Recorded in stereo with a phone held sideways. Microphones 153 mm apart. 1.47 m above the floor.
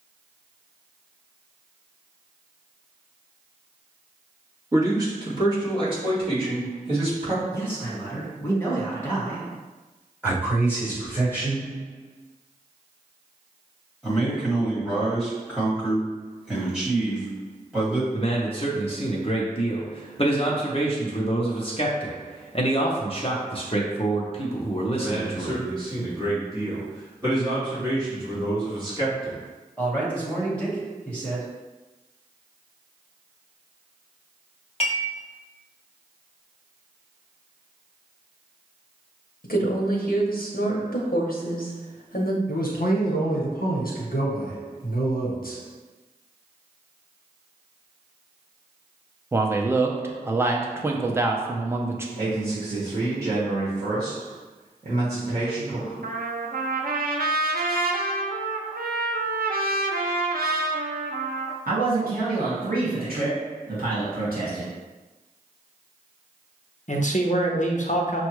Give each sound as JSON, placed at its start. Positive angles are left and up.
{"t": 4.7, "sound": "a man speaking", "side_deg": -20, "distance_m": 1.2}
{"t": 7.5, "sound": "a man speaking", "side_deg": 15, "distance_m": 1.5}
{"t": 10.2, "sound": "a man speaking", "side_deg": -10, "distance_m": 1.9}
{"t": 14.0, "sound": "a man speaking", "side_deg": -5, "distance_m": 1.9}
{"t": 18.1, "sound": "a man speaking", "side_deg": 40, "distance_m": 0.6}
{"t": 24.9, "sound": "a man speaking", "side_deg": -25, "distance_m": 1.9}
{"t": 29.8, "sound": "a man speaking", "side_deg": 10, "distance_m": 1.5}
{"t": 34.8, "sound": "dishes clattering", "side_deg": 45, "distance_m": 1.1}
{"t": 39.4, "sound": "a woman speaking", "side_deg": 75, "distance_m": 0.8}
{"t": 42.5, "sound": "a man speaking", "side_deg": 70, "distance_m": 1.0}
{"t": 49.3, "sound": "a man speaking", "side_deg": -15, "distance_m": 0.5}
{"t": 52.2, "sound": "a man speaking", "side_deg": -45, "distance_m": 1.4}
{"t": 56.0, "sound": "a trumpet", "side_deg": -75, "distance_m": 0.5}
{"t": 61.7, "sound": "a man speaking", "side_deg": -60, "distance_m": 1.6}
{"t": 66.9, "sound": "a man speaking", "side_deg": 50, "distance_m": 0.7}